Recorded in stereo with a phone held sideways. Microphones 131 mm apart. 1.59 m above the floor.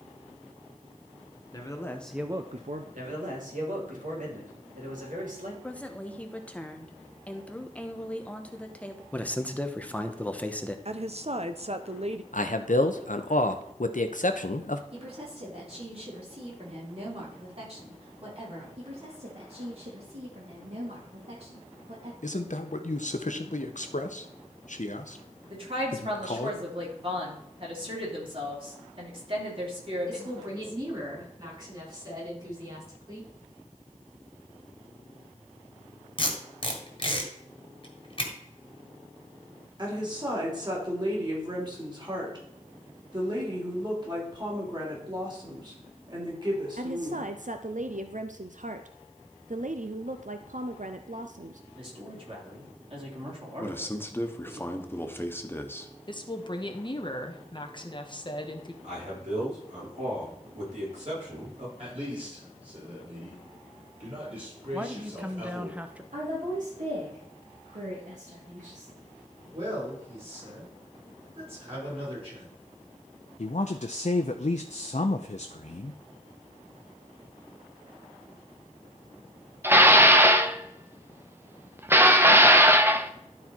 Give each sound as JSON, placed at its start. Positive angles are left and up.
{"t": 1.5, "sound": "a man speaking", "side_deg": 30, "distance_m": 1.2}
{"t": 2.9, "sound": "a man speaking", "side_deg": -80, "distance_m": 3.0}
{"t": 5.6, "sound": "a woman speaking", "side_deg": 10, "distance_m": 1.0}
{"t": 9.1, "sound": "a man speaking", "side_deg": 10, "distance_m": 0.8}
{"t": 10.8, "sound": "a woman speaking", "side_deg": -55, "distance_m": 0.7}
{"t": 12.3, "sound": "a man speaking", "side_deg": 80, "distance_m": 0.8}
{"t": 14.9, "sound": "a woman speaking", "side_deg": -50, "distance_m": 3.5}
{"t": 18.8, "sound": "a woman speaking", "side_deg": -55, "distance_m": 2.0}
{"t": 22.2, "sound": "a man speaking", "side_deg": 70, "distance_m": 0.9}
{"t": 25.5, "sound": "a woman speaking", "side_deg": -45, "distance_m": 3.0}
{"t": 30.1, "sound": "a woman speaking", "side_deg": -35, "distance_m": 5.0}
{"t": 36.2, "sound": "tape being pulled", "side_deg": 40, "distance_m": 1.9}
{"t": 39.8, "sound": "a woman speaking", "side_deg": -35, "distance_m": 3.0}
{"t": 46.8, "sound": "a woman speaking", "side_deg": -75, "distance_m": 0.5}
{"t": 51.7, "sound": "a man speaking", "side_deg": -40, "distance_m": 3.0}
{"t": 53.6, "sound": "a man speaking", "side_deg": 15, "distance_m": 1.0}
{"t": 56.1, "sound": "a woman speaking", "side_deg": 35, "distance_m": 1.1}
{"t": 58.8, "sound": "a man speaking", "side_deg": -60, "distance_m": 4.5}
{"t": 61.8, "sound": "a man speaking", "side_deg": -45, "distance_m": 3.5}
{"t": 64.7, "sound": "a man speaking", "side_deg": -10, "distance_m": 0.6}
{"t": 66.1, "sound": "a woman speaking", "side_deg": -65, "distance_m": 2.5}
{"t": 69.5, "sound": "a man speaking", "side_deg": -50, "distance_m": 5.5}
{"t": 73.4, "sound": "a woman speaking", "side_deg": 65, "distance_m": 0.5}
{"t": 79.6, "sound": "dishes clattering", "side_deg": -15, "distance_m": 0.6}